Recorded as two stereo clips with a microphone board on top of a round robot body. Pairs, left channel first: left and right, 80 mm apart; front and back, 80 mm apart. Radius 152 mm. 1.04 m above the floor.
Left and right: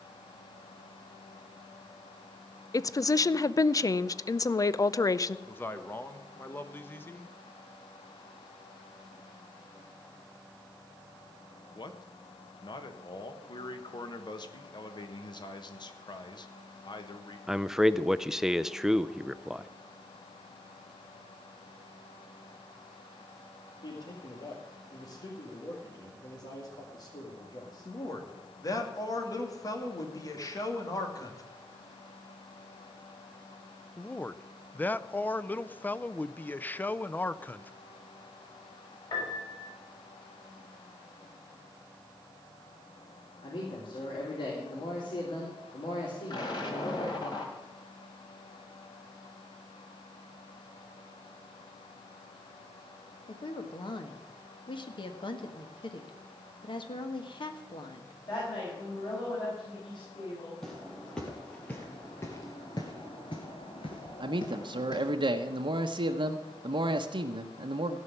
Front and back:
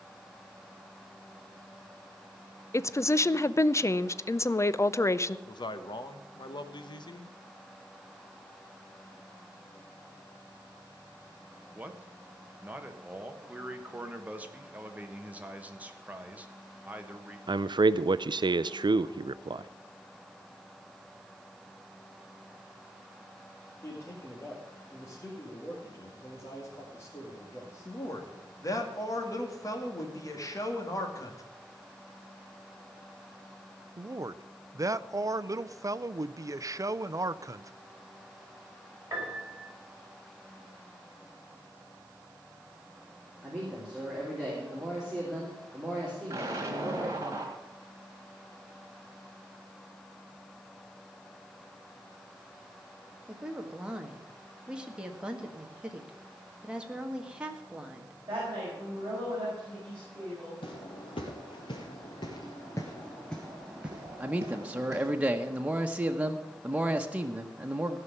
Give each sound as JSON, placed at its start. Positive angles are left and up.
{"t": 2.7, "sound": "a woman speaking", "azimuth_deg": 50, "distance_m": 0.6}
{"t": 5.5, "sound": "a man speaking", "azimuth_deg": 25, "distance_m": 1.0}
{"t": 11.8, "sound": "a man speaking", "azimuth_deg": 110, "distance_m": 1.6}
{"t": 17.5, "sound": "a man speaking", "azimuth_deg": -175, "distance_m": 0.5}
{"t": 23.8, "sound": "a man speaking", "azimuth_deg": 60, "distance_m": 2.5}
{"t": 27.9, "sound": "a man speaking", "azimuth_deg": 45, "distance_m": 2.5}
{"t": 34.0, "sound": "a man speaking", "azimuth_deg": 150, "distance_m": 0.7}
{"t": 39.1, "sound": "a piano", "azimuth_deg": 120, "distance_m": 6.0}
{"t": 43.4, "sound": "a man speaking", "azimuth_deg": 95, "distance_m": 3.5}
{"t": 46.3, "sound": "an explosion", "azimuth_deg": 125, "distance_m": 1.8}
{"t": 53.3, "sound": "a woman speaking", "azimuth_deg": 100, "distance_m": 1.7}
{"t": 58.3, "sound": "a woman speaking", "azimuth_deg": 120, "distance_m": 5.5}
{"t": 60.6, "sound": "footsteps", "azimuth_deg": 5, "distance_m": 2.5}
{"t": 64.2, "sound": "a man speaking", "azimuth_deg": -105, "distance_m": 0.9}